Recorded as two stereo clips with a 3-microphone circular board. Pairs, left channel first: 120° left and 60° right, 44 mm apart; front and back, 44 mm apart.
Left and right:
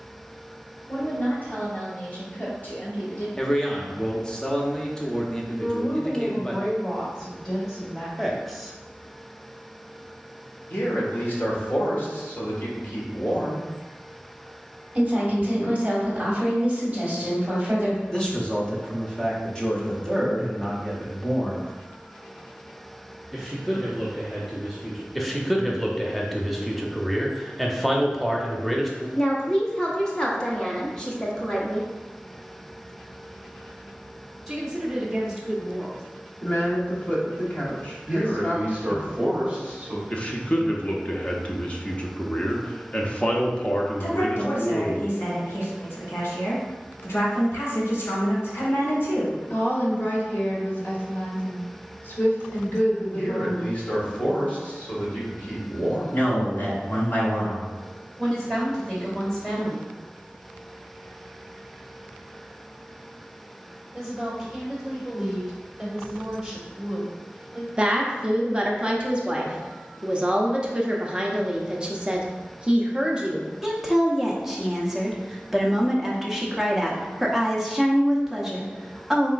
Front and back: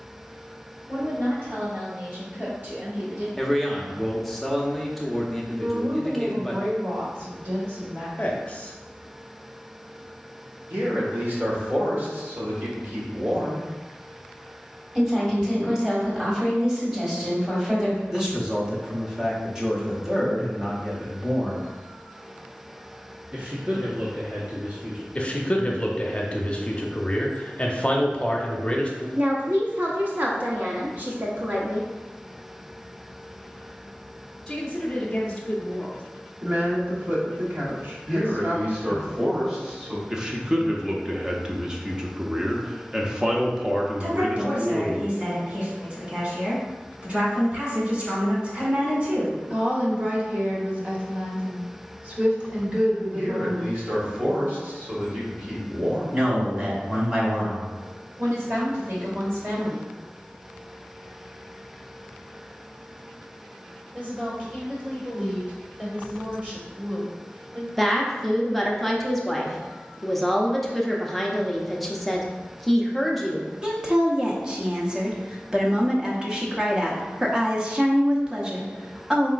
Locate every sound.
0.9 s a woman speaking: 155° left, 1.7 m
3.4 s a man speaking: 75° left, 0.6 m
5.6 s a woman speaking: 165° right, 1.7 m
8.2 s a man speaking: 35° left, 0.7 m
10.7 s a man speaking: 155° left, 1.7 m
14.9 s a woman speaking: 110° right, 1.6 m
18.1 s a man speaking: 135° left, 0.9 m
23.3 s a man speaking: 145° right, 0.8 m
25.1 s a man speaking: 35° left, 0.6 m
29.2 s a woman speaking: 175° right, 0.9 m
34.5 s a woman speaking: 10° right, 0.7 m
36.4 s a woman speaking: 160° left, 1.0 m
38.1 s a man speaking: 95° right, 1.1 m
40.1 s a man speaking: 125° left, 0.6 m
44.0 s a woman speaking: 130° left, 1.5 m
49.5 s a woman speaking: 135° left, 1.2 m
53.1 s a man speaking: 165° left, 1.6 m
56.1 s a man speaking: 125° left, 1.4 m
58.2 s a woman speaking: 170° right, 1.9 m
63.9 s a woman speaking: 135° right, 1.6 m
67.8 s a woman speaking: 80° right, 0.6 m
73.6 s a woman speaking: 135° right, 0.7 m